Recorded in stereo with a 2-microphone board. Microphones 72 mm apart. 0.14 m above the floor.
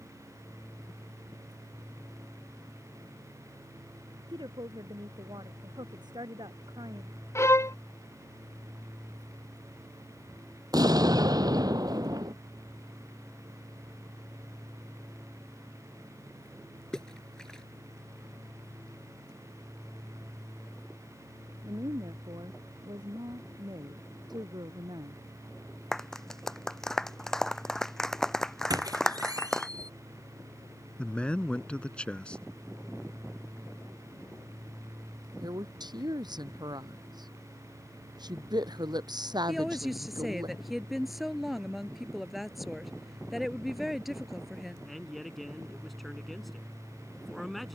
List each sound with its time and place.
4.3 s a woman speaking: 80° right
7.3 s a violin: 40° left (ahead or behind)
10.7 s an explosion: 60° right (ahead or behind)
16.9 s a splash: 10° left (ahead or behind)
21.6 s a woman speaking: 70° right (ahead or behind)
25.9 s a clap: 5° left (ahead or behind)
28.7 s a squeak: 55° right (ahead or behind)
31.0 s a man speaking: 15° left (ahead or behind)
35.4 s a woman speaking: 70° right (ahead or behind)
39.5 s a woman speaking: 5° right (ahead or behind)
44.9 s a man speaking: centre (ahead or behind)